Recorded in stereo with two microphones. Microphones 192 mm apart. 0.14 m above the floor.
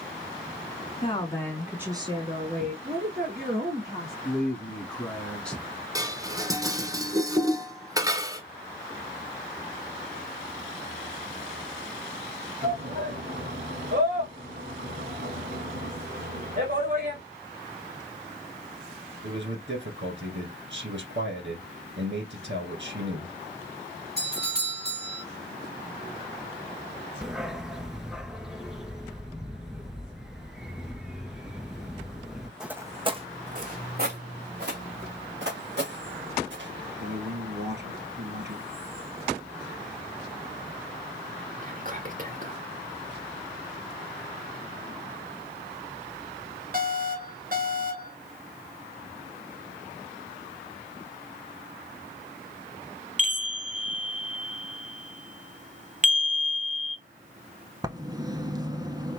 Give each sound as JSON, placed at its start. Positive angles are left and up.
{"t": 1.0, "sound": "a woman speaking", "side_deg": 30, "distance_m": 1.2}
{"t": 2.8, "sound": "a woman speaking", "side_deg": -55, "distance_m": 2.0}
{"t": 4.2, "sound": "a man speaking", "side_deg": 5, "distance_m": 1.4}
{"t": 6.0, "sound": "dishes clattering", "side_deg": -20, "distance_m": 0.8}
{"t": 12.6, "sound": "a shout", "side_deg": -50, "distance_m": 1.9}
{"t": 19.2, "sound": "a man speaking", "side_deg": -70, "distance_m": 3.0}
{"t": 24.2, "sound": "a doorbell", "side_deg": -60, "distance_m": 3.0}
{"t": 27.2, "sound": "a dog barking", "side_deg": -5, "distance_m": 0.5}
{"t": 32.6, "sound": "footsteps", "side_deg": -5, "distance_m": 0.6}
{"t": 37.0, "sound": "a man speaking", "side_deg": -65, "distance_m": 2.5}
{"t": 41.6, "sound": "whispering", "side_deg": -45, "distance_m": 1.8}
{"t": 46.7, "sound": "an alarm", "side_deg": -50, "distance_m": 2.0}
{"t": 53.2, "sound": "a chime", "side_deg": -40, "distance_m": 0.6}
{"t": 57.8, "sound": "writing", "side_deg": -20, "distance_m": 0.6}